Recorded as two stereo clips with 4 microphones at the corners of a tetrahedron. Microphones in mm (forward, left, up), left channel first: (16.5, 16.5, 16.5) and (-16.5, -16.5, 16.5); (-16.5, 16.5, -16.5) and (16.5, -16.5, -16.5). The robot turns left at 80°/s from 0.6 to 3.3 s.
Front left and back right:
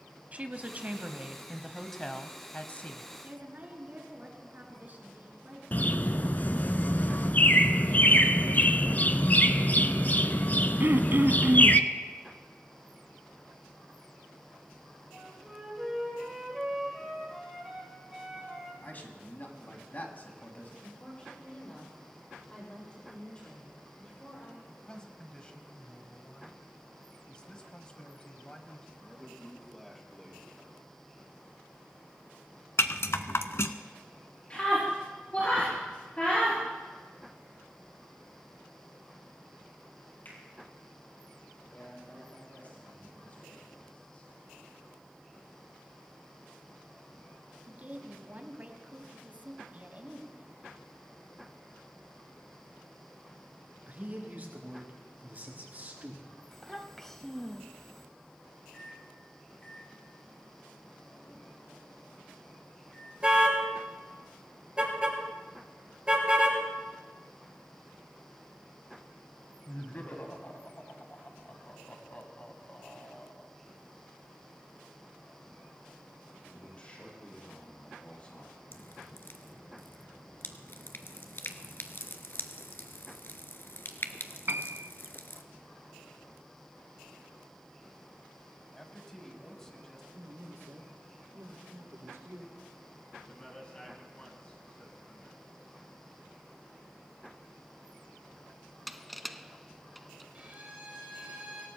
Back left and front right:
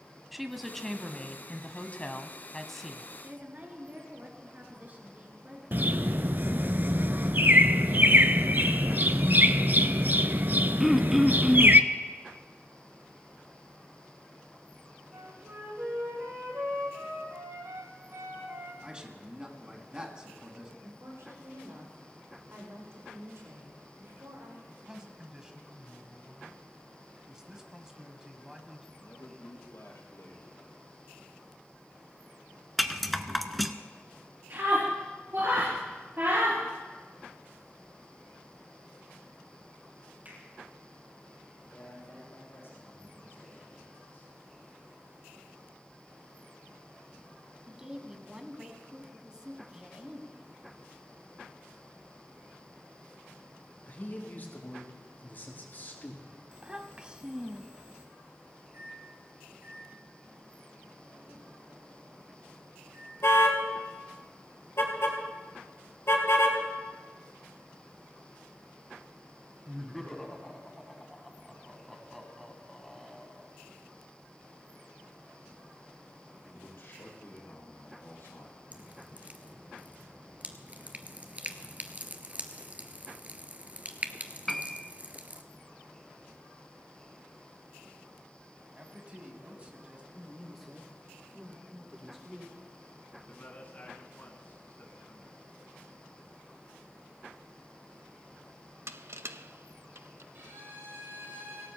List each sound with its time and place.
0.3 s a woman speaking: 130° right, 1.1 m; by 3.1 s 30° left, 1.1 m
3.2 s a woman speaking: 85° right, 3.5 m; by 5.6 s 90° right, 3.5 m
5.7 s a bird: 5° right, 0.6 m
10.8 s throat clearing: 130° right, 0.8 m
15.1 s a flute: 45° right, 5 m
18.8 s a man speaking: 20° left, 2 m
20.8 s a woman speaking: 25° right, 8.5 m
24.7 s a man speaking: 10° left, 1.4 m
29.0 s a man speaking: 125° left, 4.5 m
32.8 s a rattle: 45° left, 0.8 m
34.5 s a scream: 15° right, 4 m
40.2 s a finger snap: straight ahead, 5.5 m
41.7 s a man speaking: 100° left, 8 m
47.7 s a woman speaking: 110° right, 1.4 m
53.9 s a man speaking: 175° left, 3.5 m
56.5 s a child speaking: 30° right, 0.8 m
58.7 s a microwave: 25° right, 4 m
63.2 s a car horn: 155° left, 3 m
69.7 s laughter: 50° left, 1.6 m
76.5 s a man speaking: 105° left, 6 m
78.7 s dripping: 10° left, 0.9 m
84.5 s a piano: 145° right, 0.5 m
88.7 s a man speaking: 20° right, 1.7 m
90.1 s a man speaking: 130° right, 6 m
93.3 s a man speaking: 100° left, 1.8 m
98.9 s crushing: 45° right, 0.5 m
100.3 s a violin: 75° right, 8.5 m